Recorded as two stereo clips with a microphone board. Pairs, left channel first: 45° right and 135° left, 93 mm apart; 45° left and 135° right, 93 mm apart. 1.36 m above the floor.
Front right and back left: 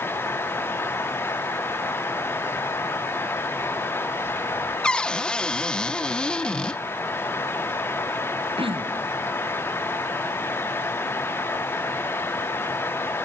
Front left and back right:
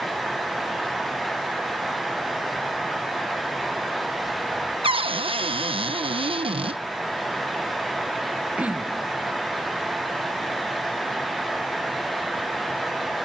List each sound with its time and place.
4.8 s a cupboard door: 125° right
8.6 s throat clearing: 150° left